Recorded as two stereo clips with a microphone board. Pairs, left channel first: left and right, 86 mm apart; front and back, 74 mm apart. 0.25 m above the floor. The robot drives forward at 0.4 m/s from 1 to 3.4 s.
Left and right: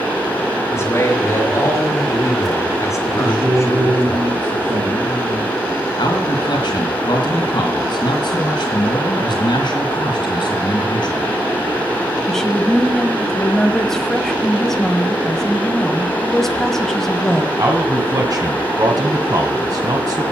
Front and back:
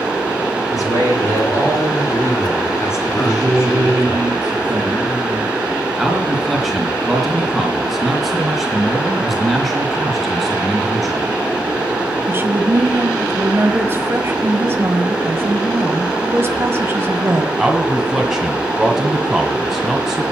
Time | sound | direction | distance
0.7 | a man speaking | 30° left | 3 m
3.2 | a man speaking | 100° right | 2.5 m
6.0 | a man speaking | 95° left | 2.5 m
12.3 | a woman speaking | 170° left | 1.3 m
17.6 | a man speaking | 95° right | 1.6 m